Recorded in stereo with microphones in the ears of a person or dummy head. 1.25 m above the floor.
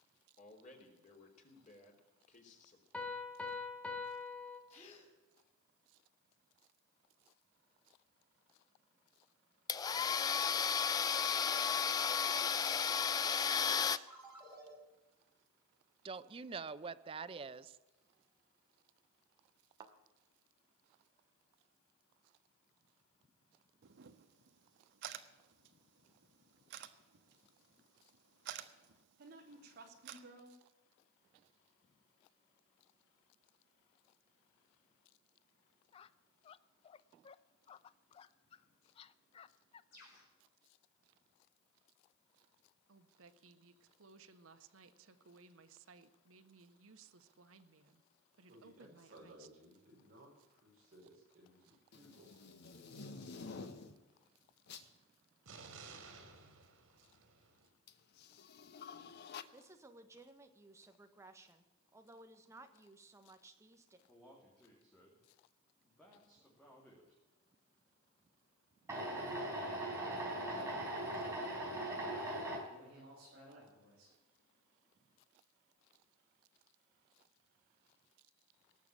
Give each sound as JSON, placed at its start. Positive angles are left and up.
{"t": 0.4, "sound": "a man speaking", "side_deg": 45, "distance_m": 3.0}
{"t": 2.9, "sound": "a piano", "side_deg": 5, "distance_m": 1.6}
{"t": 4.7, "sound": "a gasp", "side_deg": 40, "distance_m": 3.5}
{"t": 9.7, "sound": "a hair dryer", "side_deg": 25, "distance_m": 0.5}
{"t": 14.1, "sound": "a ringtone", "side_deg": -15, "distance_m": 5.5}
{"t": 16.1, "sound": "a woman speaking", "side_deg": -30, "distance_m": 0.8}
{"t": 19.8, "sound": "a thud", "side_deg": -20, "distance_m": 0.9}
{"t": 23.8, "sound": "a camera shutter", "side_deg": -65, "distance_m": 1.1}
{"t": 29.2, "sound": "a woman speaking", "side_deg": -55, "distance_m": 3.0}
{"t": 35.9, "sound": "a squeak", "side_deg": 35, "distance_m": 0.6}
{"t": 39.9, "sound": "a bird", "side_deg": 65, "distance_m": 5.0}
{"t": 42.9, "sound": "a woman speaking", "side_deg": -85, "distance_m": 1.3}
{"t": 48.5, "sound": "a man speaking", "side_deg": -45, "distance_m": 6.0}
{"t": 51.9, "sound": "tape being pulled", "side_deg": 65, "distance_m": 1.5}
{"t": 55.5, "sound": "an explosion", "side_deg": -85, "distance_m": 3.0}
{"t": 57.9, "sound": "a toilet flushing", "side_deg": 65, "distance_m": 0.9}
{"t": 59.5, "sound": "a woman speaking", "side_deg": -15, "distance_m": 1.4}
{"t": 64.1, "sound": "a man speaking", "side_deg": 0, "distance_m": 3.0}
{"t": 68.9, "sound": "a drill", "side_deg": -20, "distance_m": 4.5}
{"t": 72.7, "sound": "a man speaking", "side_deg": -50, "distance_m": 9.0}